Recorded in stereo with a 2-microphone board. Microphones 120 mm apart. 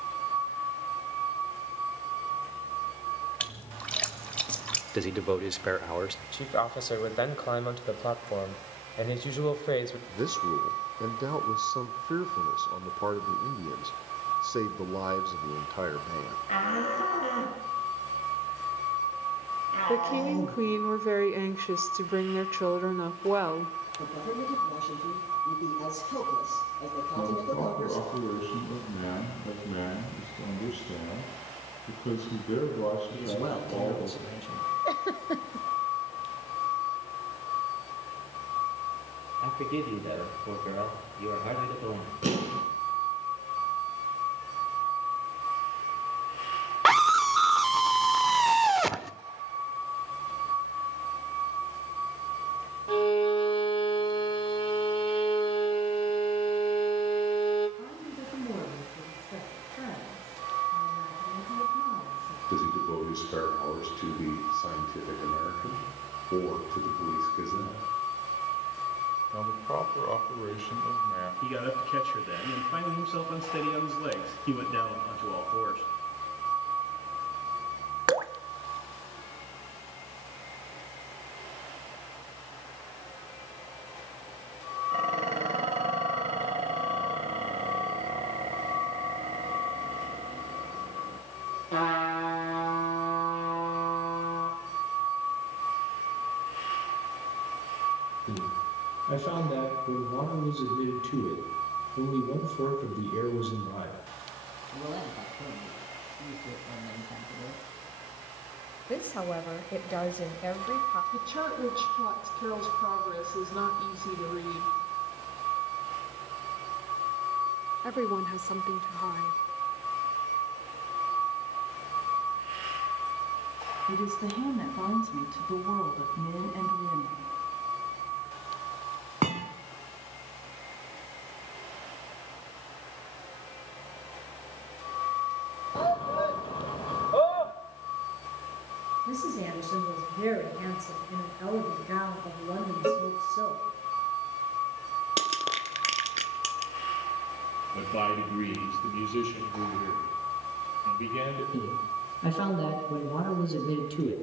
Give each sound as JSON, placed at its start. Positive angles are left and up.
{"t": 3.4, "sound": "a splash", "side_deg": 10, "distance_m": 1.2}
{"t": 4.9, "sound": "a man speaking", "side_deg": -5, "distance_m": 0.8}
{"t": 6.3, "sound": "a man speaking", "side_deg": 40, "distance_m": 1.6}
{"t": 10.1, "sound": "a man speaking", "side_deg": -35, "distance_m": 1.0}
{"t": 16.5, "sound": "a shout", "side_deg": 80, "distance_m": 4.5}
{"t": 19.9, "sound": "a woman speaking", "side_deg": -20, "distance_m": 1.0}
{"t": 24.0, "sound": "a man speaking", "side_deg": 75, "distance_m": 6.5}
{"t": 27.1, "sound": "a man speaking", "side_deg": 70, "distance_m": 5.0}
{"t": 33.1, "sound": "a man speaking", "side_deg": 55, "distance_m": 3.0}
{"t": 34.9, "sound": "a giggle", "side_deg": 35, "distance_m": 0.7}
{"t": 39.4, "sound": "a man speaking", "side_deg": -80, "distance_m": 8.5}
{"t": 42.2, "sound": "an explosion", "side_deg": -75, "distance_m": 4.5}
{"t": 46.9, "sound": "a scream", "side_deg": 0, "distance_m": 0.9}
{"t": 52.9, "sound": "a violin", "side_deg": 45, "distance_m": 2.0}
{"t": 57.8, "sound": "a woman speaking", "side_deg": 25, "distance_m": 5.0}
{"t": 62.5, "sound": "a man speaking", "side_deg": 35, "distance_m": 7.5}
{"t": 69.3, "sound": "a man speaking", "side_deg": 0, "distance_m": 2.0}
{"t": 71.4, "sound": "a man speaking", "side_deg": -5, "distance_m": 4.5}
{"t": 78.1, "sound": "dripping", "side_deg": -35, "distance_m": 0.7}
{"t": 84.9, "sound": "dishes clattering", "side_deg": -65, "distance_m": 1.4}
{"t": 91.7, "sound": "a trumpet", "side_deg": 85, "distance_m": 8.0}
{"t": 98.3, "sound": "a man speaking", "side_deg": 65, "distance_m": 6.5}
{"t": 104.7, "sound": "a man speaking", "side_deg": -45, "distance_m": 3.5}
{"t": 108.9, "sound": "a woman speaking", "side_deg": 15, "distance_m": 1.6}
{"t": 111.1, "sound": "a woman speaking", "side_deg": -40, "distance_m": 4.5}
{"t": 117.8, "sound": "a woman speaking", "side_deg": -5, "distance_m": 0.8}
{"t": 123.9, "sound": "a woman speaking", "side_deg": -10, "distance_m": 3.0}
{"t": 129.2, "sound": "a thud", "side_deg": -80, "distance_m": 2.0}
{"t": 135.8, "sound": "a shout", "side_deg": 45, "distance_m": 1.3}
{"t": 139.1, "sound": "a woman speaking", "side_deg": -30, "distance_m": 6.5}
{"t": 142.8, "sound": "a cowbell", "side_deg": -15, "distance_m": 0.9}
{"t": 145.2, "sound": "crushing", "side_deg": -75, "distance_m": 1.1}
{"t": 147.7, "sound": "a man speaking", "side_deg": 80, "distance_m": 8.5}
{"t": 151.5, "sound": "a man speaking", "side_deg": 50, "distance_m": 6.0}